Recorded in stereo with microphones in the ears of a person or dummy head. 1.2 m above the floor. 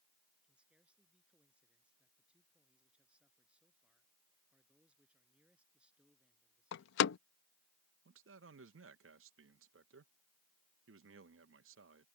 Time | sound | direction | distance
0.4 | a man speaking | 10° right (ahead or behind) | ?
6.7 | a door slam | 75° left (ahead or behind) | ?
8.1 | a man speaking | 65° right (ahead or behind) | ?